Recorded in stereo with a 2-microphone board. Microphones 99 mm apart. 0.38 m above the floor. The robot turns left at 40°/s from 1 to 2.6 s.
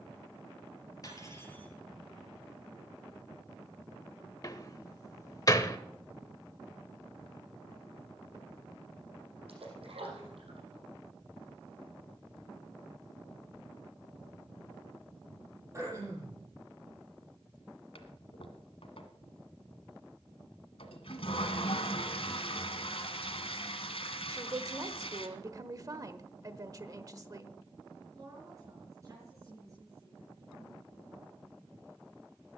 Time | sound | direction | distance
1.0 | cutlery clinking | 40° left (ahead or behind) | 4 m
4.4 | a door slam | 35° left (ahead or behind) | 0.9 m
9.5 | a splash | 80° right | 6 m
15.7 | throat clearing | 30° right (ahead or behind) | 8.5 m
17.9 | a toilet flushing | 80° left | 1.6 m
24.3 | a woman speaking | 35° right (ahead or behind) | 1.1 m
28.1 | a woman speaking | 35° right (ahead or behind) | 5 m